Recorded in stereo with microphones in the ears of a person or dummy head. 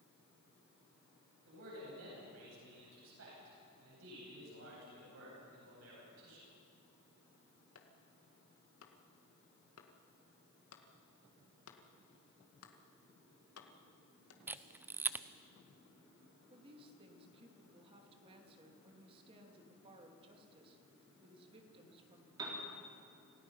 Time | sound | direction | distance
1.5 | a man speaking | 85° right | 10 m
7.8 | chopping | 80° left | 2 m
14.5 | a camera shutter | 10° right (ahead or behind) | 0.6 m
16.5 | a woman speaking | 30° right (ahead or behind) | 3 m
22.4 | a piano | 20° right (ahead or behind) | 4 m